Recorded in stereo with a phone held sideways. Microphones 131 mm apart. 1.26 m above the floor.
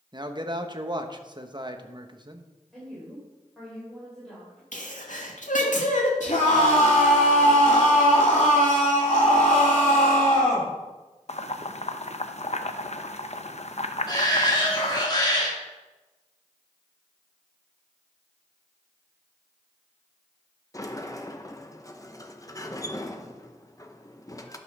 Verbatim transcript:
Now get out your watch, says I to Murchison. And you? Are you one of the doctors?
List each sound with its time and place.
0.1 s a man speaking: 35° right (ahead or behind), 1.0 m
2.7 s a woman speaking: 5° left (ahead or behind), 5 m
4.7 s a sneeze: 75° left (ahead or behind), 2.5 m
6.2 s a scream: 65° left (ahead or behind), 2.5 m
11.3 s boiling: 55° left (ahead or behind), 0.7 m
14.1 s a shout: 35° left (ahead or behind), 2.5 m
20.7 s a sliding door: 25° left (ahead or behind), 0.8 m